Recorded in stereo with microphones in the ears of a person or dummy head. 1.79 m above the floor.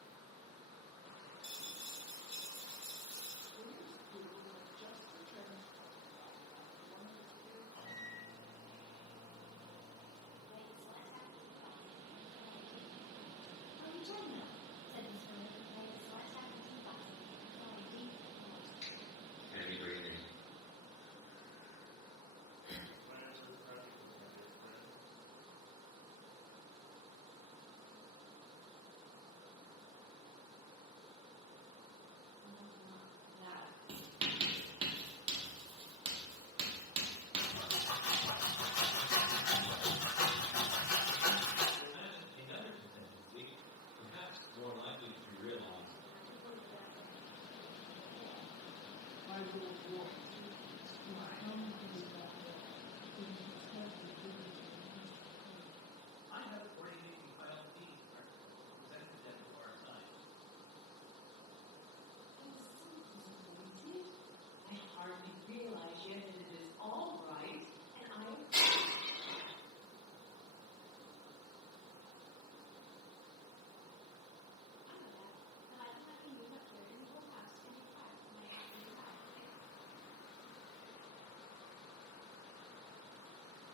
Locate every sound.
1.4 s a dropped coin: 45° left (ahead or behind), 1.7 m
3.5 s a woman speaking: 5° left (ahead or behind), 0.5 m
7.7 s a microwave: 30° left (ahead or behind), 1.4 m
10.5 s a woman speaking: 35° left (ahead or behind), 1.0 m
13.8 s a woman speaking: 70° left (ahead or behind), 1.1 m
15.7 s a woman speaking: 75° left (ahead or behind), 0.7 m
18.8 s breathing: 40° left (ahead or behind), 1.9 m
22.9 s a man speaking: 60° right (ahead or behind), 0.6 m
32.4 s a woman speaking: 25° right (ahead or behind), 0.5 m
33.9 s writing: 40° right (ahead or behind), 0.6 m
37.4 s sawing: 80° left, 0.7 m
41.8 s a man speaking: 70° left (ahead or behind), 1.9 m
46.1 s a woman speaking: 40° left (ahead or behind), 1.3 m
49.2 s a woman speaking: 40° left (ahead or behind), 1.7 m
51.1 s a woman speaking: 45° left (ahead or behind), 0.6 m
56.3 s a man speaking: 30° left (ahead or behind), 1.1 m
62.4 s a woman speaking: 20° left (ahead or behind), 1.6 m
68.5 s breaking glass: 50° left (ahead or behind), 2.0 m
74.9 s a woman speaking: 30° left (ahead or behind), 1.7 m
78.5 s whispering: 60° left (ahead or behind), 1.4 m